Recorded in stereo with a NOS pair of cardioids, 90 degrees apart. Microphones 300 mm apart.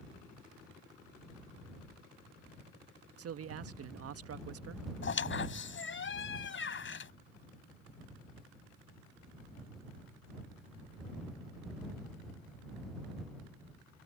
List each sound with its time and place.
3.2 s a man speaking: 50° right
5.0 s a squeak: 40° left